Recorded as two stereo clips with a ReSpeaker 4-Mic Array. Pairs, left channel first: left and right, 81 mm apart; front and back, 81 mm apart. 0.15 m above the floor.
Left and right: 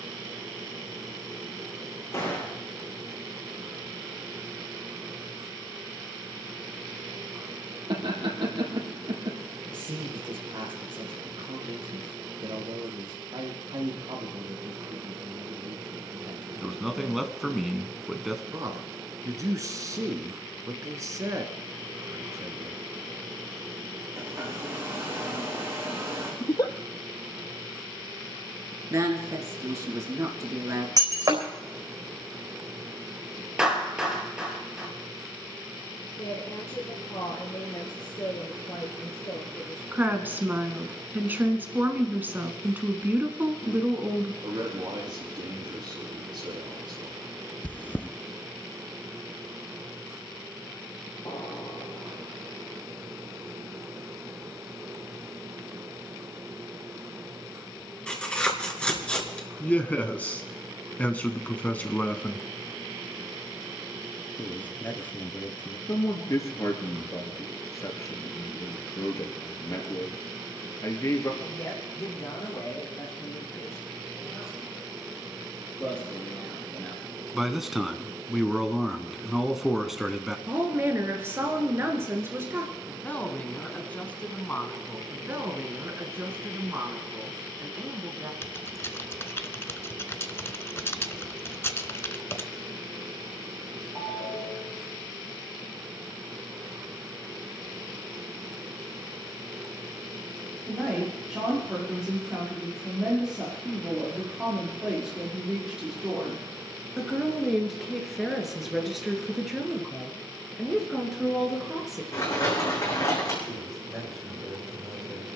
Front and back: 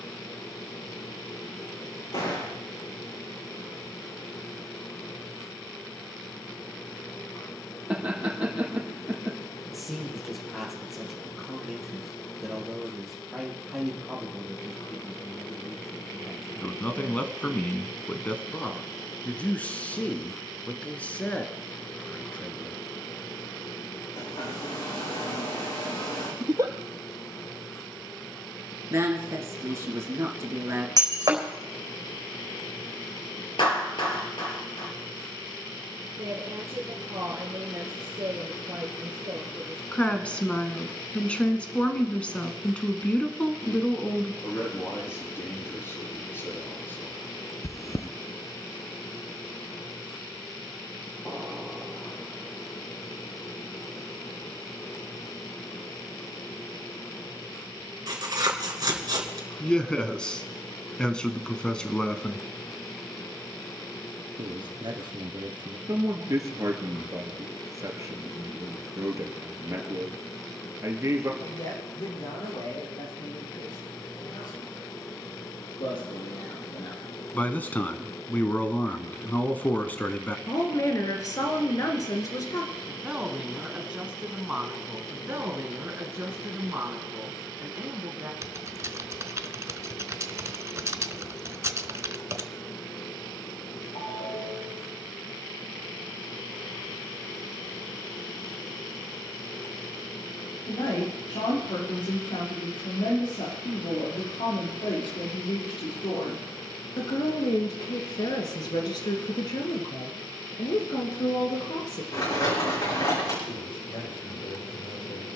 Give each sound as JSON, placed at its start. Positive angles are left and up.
{"t": 2.1, "sound": "a door slam", "azimuth_deg": 35, "distance_m": 10.0}
{"t": 7.9, "sound": "laughter", "azimuth_deg": -105, "distance_m": 5.0}
{"t": 9.7, "sound": "a man speaking", "azimuth_deg": -90, "distance_m": 3.5}
{"t": 16.6, "sound": "a man speaking", "azimuth_deg": -10, "distance_m": 1.0}
{"t": 18.5, "sound": "a man speaking", "azimuth_deg": -65, "distance_m": 1.3}
{"t": 24.1, "sound": "a hair dryer", "azimuth_deg": -25, "distance_m": 8.0}
{"t": 26.4, "sound": "a giggle", "azimuth_deg": 130, "distance_m": 0.8}
{"t": 28.9, "sound": "a woman speaking", "azimuth_deg": -130, "distance_m": 2.5}
{"t": 31.0, "sound": "breaking glass", "azimuth_deg": -135, "distance_m": 4.0}
{"t": 33.6, "sound": "a clap", "azimuth_deg": -10, "distance_m": 3.0}
{"t": 36.1, "sound": "a woman speaking", "azimuth_deg": 135, "distance_m": 3.0}
{"t": 39.9, "sound": "a woman speaking", "azimuth_deg": -60, "distance_m": 1.3}
{"t": 44.4, "sound": "a man speaking", "azimuth_deg": -60, "distance_m": 6.0}
{"t": 47.6, "sound": "chewing", "azimuth_deg": 30, "distance_m": 0.9}
{"t": 51.2, "sound": "an explosion", "azimuth_deg": 65, "distance_m": 2.5}
{"t": 58.1, "sound": "tearing paper", "azimuth_deg": 165, "distance_m": 2.5}
{"t": 59.6, "sound": "a man speaking", "azimuth_deg": 60, "distance_m": 1.1}
{"t": 64.4, "sound": "a man speaking", "azimuth_deg": 155, "distance_m": 2.5}
{"t": 65.9, "sound": "a man speaking", "azimuth_deg": 135, "distance_m": 3.0}
{"t": 71.4, "sound": "a man speaking", "azimuth_deg": 35, "distance_m": 8.5}
{"t": 75.8, "sound": "a man speaking", "azimuth_deg": 15, "distance_m": 4.5}
{"t": 77.3, "sound": "a man speaking", "azimuth_deg": -10, "distance_m": 1.0}
{"t": 80.5, "sound": "a woman speaking", "azimuth_deg": -35, "distance_m": 2.5}
{"t": 82.9, "sound": "a woman speaking", "azimuth_deg": 120, "distance_m": 1.7}
{"t": 85.1, "sound": "a woman speaking", "azimuth_deg": -140, "distance_m": 2.0}
{"t": 88.4, "sound": "typing on a keyboard", "azimuth_deg": 140, "distance_m": 0.6}
{"t": 94.0, "sound": "a ringtone", "azimuth_deg": 15, "distance_m": 6.0}
{"t": 100.7, "sound": "a woman speaking", "azimuth_deg": -10, "distance_m": 5.5}
{"t": 107.0, "sound": "a woman speaking", "azimuth_deg": -5, "distance_m": 3.0}
{"t": 112.1, "sound": "crumpling", "azimuth_deg": 40, "distance_m": 8.0}
{"t": 113.5, "sound": "a man speaking", "azimuth_deg": 5, "distance_m": 8.5}